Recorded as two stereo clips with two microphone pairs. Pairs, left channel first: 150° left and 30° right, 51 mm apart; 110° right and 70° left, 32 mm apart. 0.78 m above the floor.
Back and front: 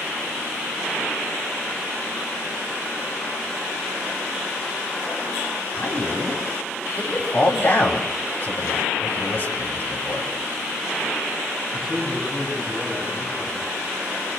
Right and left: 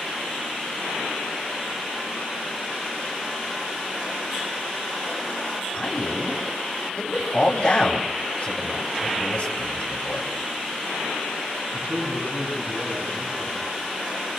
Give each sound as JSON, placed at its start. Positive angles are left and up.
{"t": 5.7, "sound": "a man speaking", "azimuth_deg": -165, "distance_m": 5.0}
{"t": 11.7, "sound": "a man speaking", "azimuth_deg": 70, "distance_m": 9.5}